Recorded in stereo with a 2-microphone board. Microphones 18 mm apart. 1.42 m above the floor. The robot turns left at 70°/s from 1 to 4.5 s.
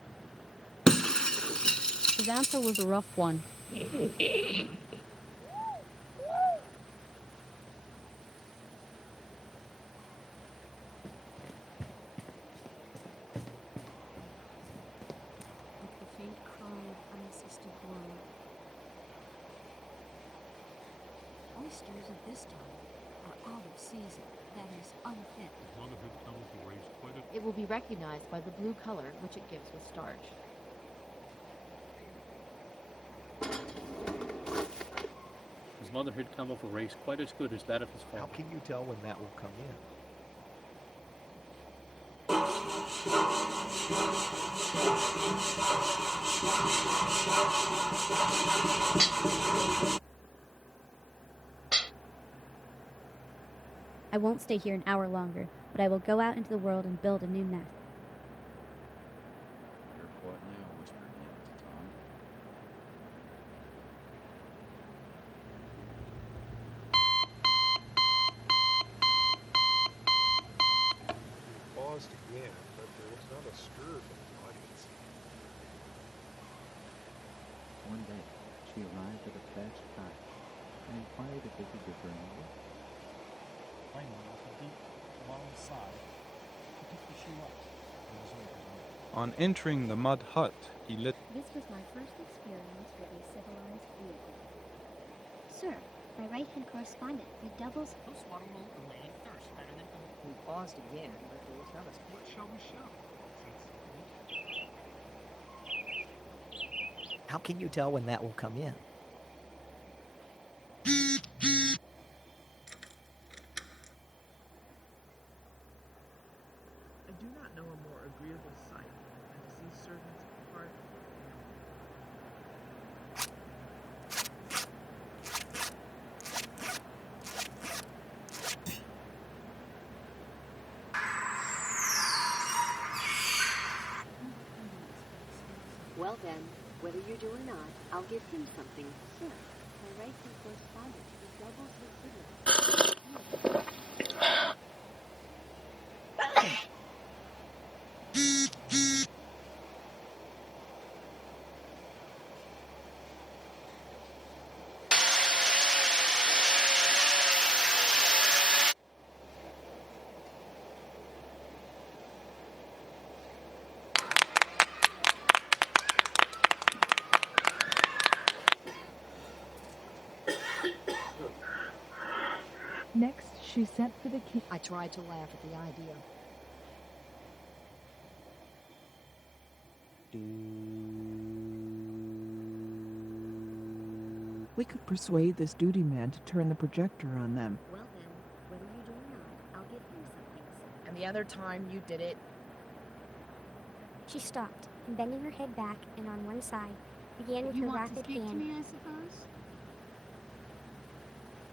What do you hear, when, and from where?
0.9 s breaking glass: 30° left (ahead or behind); by 2.9 s 10° left (ahead or behind)
2.2 s a woman speaking: 135° right; by 3.5 s 135° left
3.7 s a squeak: 120° left; by 5.0 s 65° left
5.4 s a bird: 75° left (ahead or behind)
11.0 s running footsteps: centre (ahead or behind); by 15.7 s 5° left (ahead or behind)
15.8 s a woman speaking: 25° right (ahead or behind)
21.6 s a woman speaking: centre (ahead or behind)
25.6 s a man speaking: 30° left (ahead or behind)
27.3 s a woman speaking: 70° left (ahead or behind)
33.4 s a drawer: 45° left (ahead or behind)
35.8 s a man speaking: 20° right (ahead or behind)
38.1 s a man speaking: 65° left (ahead or behind)
42.3 s dishes clattering: 20° right (ahead or behind)
49.0 s dishes clattering: 55° left (ahead or behind)
54.1 s a woman speaking: 10° left (ahead or behind)
59.9 s a man speaking: 20° left (ahead or behind)
65.5 s an alarm clock: 45° left (ahead or behind)
71.5 s a man speaking: 40° right (ahead or behind)
77.8 s a man speaking: 70° right (ahead or behind)
83.9 s a man speaking: 25° left (ahead or behind)
89.1 s a man speaking: 35° left (ahead or behind)
91.3 s a woman speaking: 20° right (ahead or behind)
95.5 s a woman speaking: 50° right (ahead or behind)
98.0 s a man speaking: 20° left (ahead or behind)
100.2 s a man speaking: 35° right (ahead or behind)
102.1 s a man speaking: 50° left (ahead or behind)
104.3 s a bird: 60° right (ahead or behind)
107.3 s a man speaking: 15° left (ahead or behind)
110.8 s a phone buzzing: 75° left (ahead or behind)
112.7 s keys jangling: 30° right (ahead or behind)
117.1 s a woman speaking: 45° left (ahead or behind)
123.2 s a zipper: 10° right (ahead or behind)
128.7 s a clunk: 25° left (ahead or behind)
130.9 s a bird: 20° right (ahead or behind)
134.2 s a woman speaking: 5° left (ahead or behind)
136.0 s a woman speaking: 85° right
139.1 s a woman speaking: 85° right
142.5 s a gasp: 65° left (ahead or behind)
146.2 s a sneeze: 50° left (ahead or behind)
148.1 s a phone buzzing: 15° right (ahead or behind)
154.9 s hammering: 50° right (ahead or behind)
163.9 s a clap: 35° right (ahead or behind)
168.7 s a cough: 20° left (ahead or behind)
171.4 s breathing: 35° left (ahead or behind)
172.9 s a woman speaking: 60° left (ahead or behind)
174.5 s a woman speaking: 50° right (ahead or behind)
180.1 s singing: 30° left (ahead or behind)
184.6 s a woman speaking: 35° right (ahead or behind)
187.7 s a woman speaking: 20° left (ahead or behind)
190.8 s a woman speaking: 35° right (ahead or behind)
194.1 s a woman speaking: 15° right (ahead or behind)
197.4 s a woman speaking: 65° right (ahead or behind)